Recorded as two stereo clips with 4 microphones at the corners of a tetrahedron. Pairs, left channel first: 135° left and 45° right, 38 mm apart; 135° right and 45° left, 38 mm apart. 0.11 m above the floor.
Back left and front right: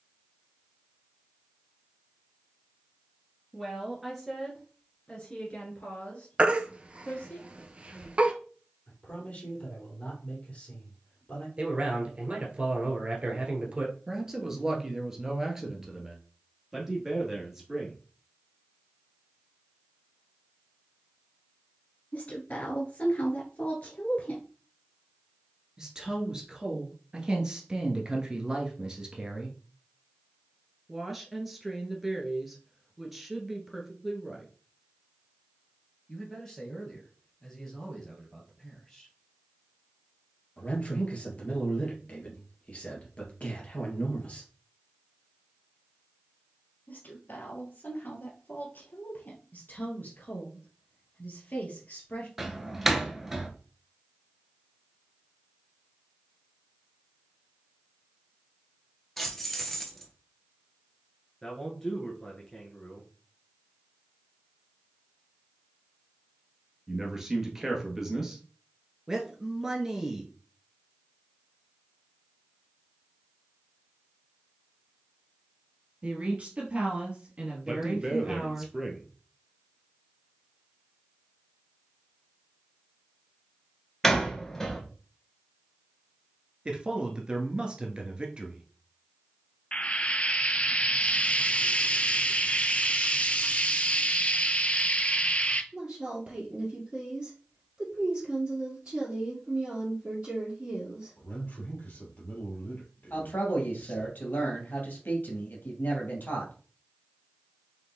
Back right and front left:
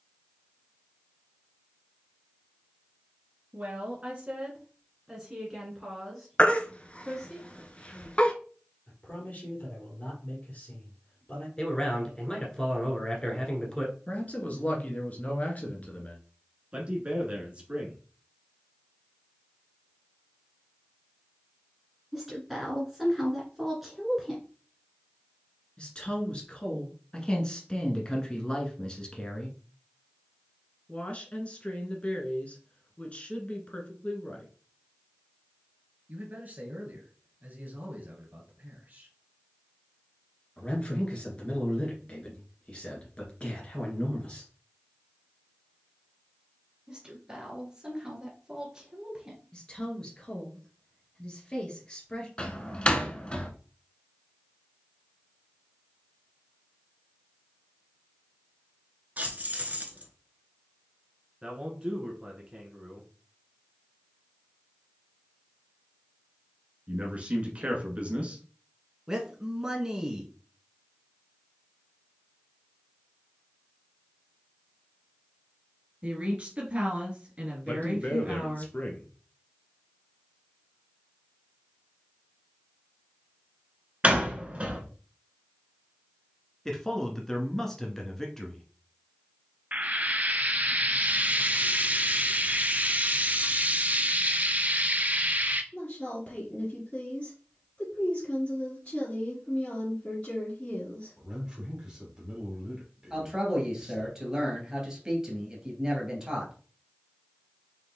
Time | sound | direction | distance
3.5 | a woman speaking | 30° left | 1.8 m
6.4 | a baby crying | 90° right | 0.7 m
8.9 | a man speaking | straight behind | 2.5 m
11.6 | a man speaking | 80° right | 1.6 m
14.1 | a man speaking | 115° right | 1.4 m
16.7 | a man speaking | 25° left | 1.9 m
22.1 | a woman speaking | 125° left | 1.3 m
25.8 | a woman speaking | 100° right | 1.6 m
27.1 | a man speaking | 90° right | 1.2 m
30.9 | a woman speaking | 125° right | 1.3 m
36.1 | a man speaking | 60° left | 2 m
40.6 | a man speaking | straight behind | 2 m
46.9 | a woman speaking | 110° left | 1.6 m
49.5 | a woman speaking | 160° left | 1.8 m
52.4 | a door slam | 115° right | 0.8 m
59.2 | keys jangling | 50° left | 1.1 m
61.4 | a man speaking | 75° left | 1.4 m
66.9 | a man speaking | 20° left | 1.6 m
69.1 | a man speaking | straight ahead | 1.2 m
76.0 | a woman speaking | 5° right | 2.0 m
77.7 | a man speaking | 120° right | 1.4 m
84.0 | a door slam | 65° left | 1.3 m
86.7 | a man speaking | 70° right | 1.2 m
89.7 | frying | 85° left | 0.5 m
95.7 | a woman speaking | 100° right | 1.6 m
101.2 | a man speaking | 110° left | 2.5 m
103.1 | a man speaking | 115° left | 2.5 m